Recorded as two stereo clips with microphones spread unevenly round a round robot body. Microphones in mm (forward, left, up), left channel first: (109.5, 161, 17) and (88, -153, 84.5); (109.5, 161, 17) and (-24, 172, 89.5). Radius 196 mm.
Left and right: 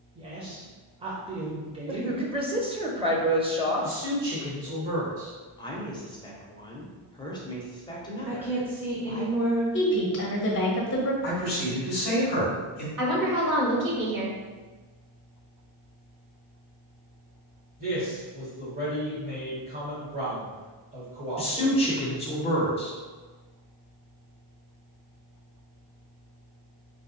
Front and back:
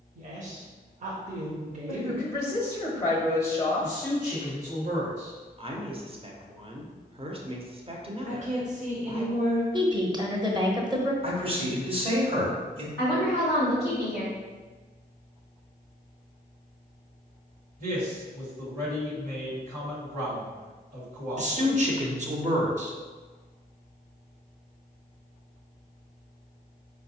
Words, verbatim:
But who could resist her? Cried Rose Shaw. Soup chickens or birds? I only suspect one. Hers may suspect I another. can't see anymore. He peeped under the bank of the brook. I proceeded to save her. In I wonder how long he'll keep me here. This was the ready-made common ground of cooperation. Soup chickens or birds?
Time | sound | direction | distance
0.1 | a woman speaking | 170° right | 0.8 m
1.9 | a woman speaking | 15° right | 1.2 m
3.8 | a man speaking | 145° right | 2.0 m
5.6 | a woman speaking | 105° left | 0.9 m
8.3 | a woman speaking | 160° left | 0.9 m
9.7 | a woman speaking | 95° left | 1.2 m
11.2 | a man speaking | 105° left | 1.7 m
13.0 | a woman speaking | 75° right | 1.7 m
17.8 | a man speaking | 160° right | 1.7 m
21.4 | a man speaking | 125° left | 1.0 m